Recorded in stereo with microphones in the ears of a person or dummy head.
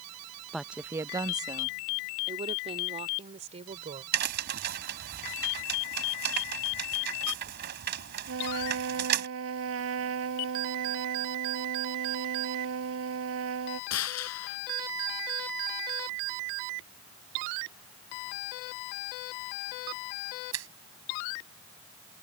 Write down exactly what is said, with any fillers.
But if he had done so, it would have been locking the stable door.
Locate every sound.
0.5 s a woman speaking: centre (ahead or behind); by 4.0 s 35° right (ahead or behind)
4.1 s a crack: 55° right (ahead or behind)
8.3 s a trumpet: 80° right
13.9 s a gunshot: 85° left
20.5 s a finger snap: 90° right